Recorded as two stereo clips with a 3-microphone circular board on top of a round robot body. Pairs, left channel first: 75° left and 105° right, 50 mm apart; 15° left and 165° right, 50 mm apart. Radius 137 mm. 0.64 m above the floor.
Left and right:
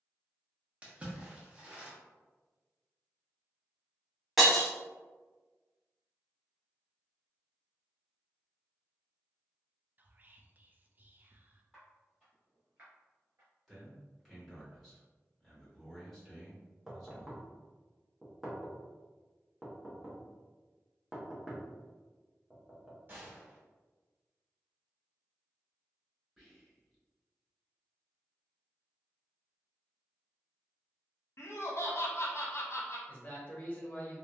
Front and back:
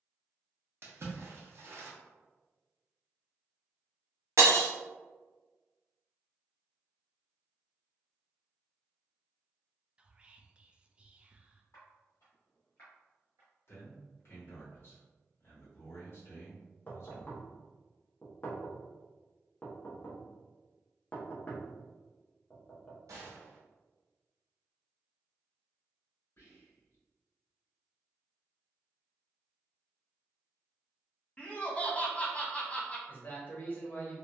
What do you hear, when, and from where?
0.8 s a splash: 165° right, 0.9 m
4.4 s breaking glass: 165° left, 0.8 m
10.0 s whispering: 115° right, 0.6 m
11.7 s footsteps: 15° right, 1.5 m; by 13.5 s 160° right, 0.8 m
13.7 s a man speaking: 15° right, 1.6 m
16.9 s knocking: 25° right, 1.0 m
23.1 s a gunshot: 155° right, 1.1 m
26.4 s whispering: 20° right, 1.7 m
31.4 s laughter: 75° left, 1.0 m
33.1 s a man speaking: 40° left, 1.1 m